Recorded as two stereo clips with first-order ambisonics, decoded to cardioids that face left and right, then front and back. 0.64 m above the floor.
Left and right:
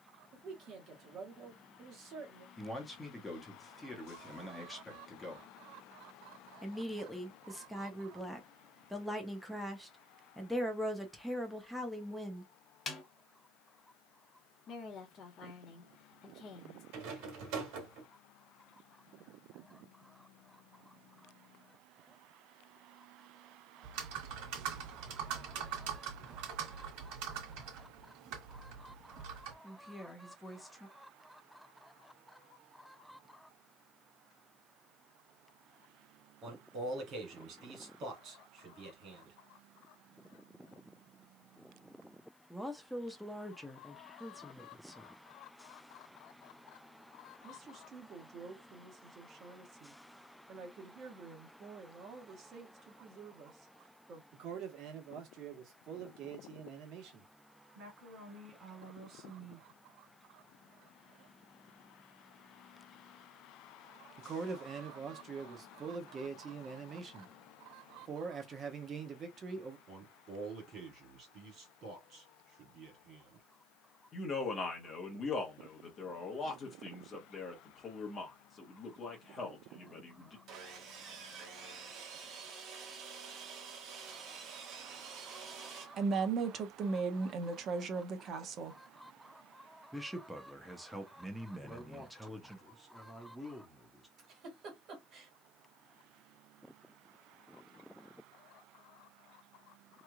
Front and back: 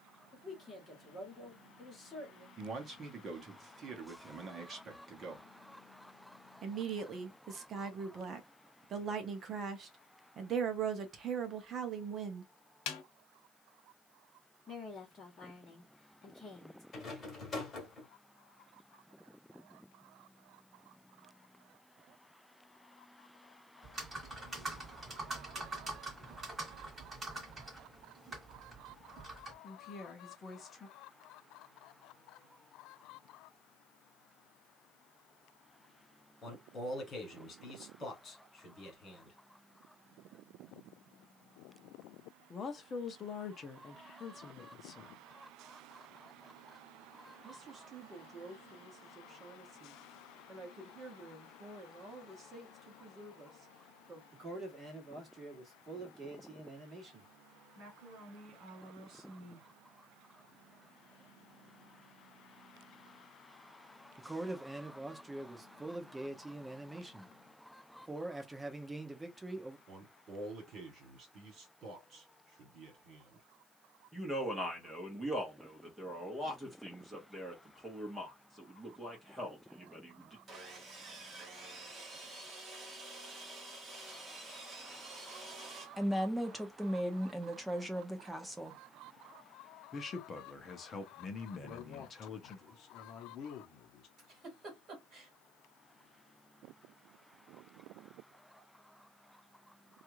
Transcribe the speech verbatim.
If we can't get to Rundle, it is certain... He wants me to go to the theater with him, and I expect to go. Immediately, the sky grew black, the lightning crashed, and there arose a terrible howling wind. Mary left off ironing and came. And Pierre, his voice trembled. On all occasions, these thoughts should be at hand. Rothville is larger and handsomer than so. Mister Struble drove for Missus O'Shaughnessy, and I could hear her imploring all the saints to preserve us from... The court of Anne of Austria was full of gaiety and animation. Macaroni a la Rossini. The court of Anne of Austria was full of gaiety and animation. For, after having gained a victory over... On all occasions, these thoughts should be at hand. You know and I know, and we all know, that there are a lot of things up there at the polar mines that would look like hell to anybody who did... And then they took the maiden and the treasure of the castle. Bishop Butler has helped many men in the intelligence, and I will know this.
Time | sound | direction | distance
0.3 | a man speaking | 65° right | 1.5 m
2.6 | a man speaking | 165° left | 0.9 m
6.6 | a woman speaking | 175° right | 0.7 m
12.9 | a snare drum | 25° left | 1.1 m
14.7 | a woman speaking | 65° left | 1.3 m
16.9 | a rattle | 70° right | 1.4 m
23.8 | typing on a keyboard | 105° right | 1.2 m
29.6 | a woman speaking | 15° left | 0.8 m
36.4 | a man speaking | 60° right | 1.9 m
42.5 | a woman speaking | 5° left | 0.5 m
47.4 | a woman speaking | 125° right | 1.0 m
54.3 | a man speaking | 115° right | 1.3 m
57.8 | a woman speaking | 130° right | 2.0 m
64.2 | a man speaking | 110° right | 0.5 m
69.9 | a man speaking | 130° right | 2 m
74.1 | a man speaking | 115° left | 1.0 m
80.5 | sawing | 120° right | 1.0 m
86.0 | a woman speaking | 100° right | 0.6 m
89.9 | a man speaking | 10° right | 0.7 m
91.6 | a man speaking | 5° left | 0.8 m
94.2 | a giggle | 130° right | 1.8 m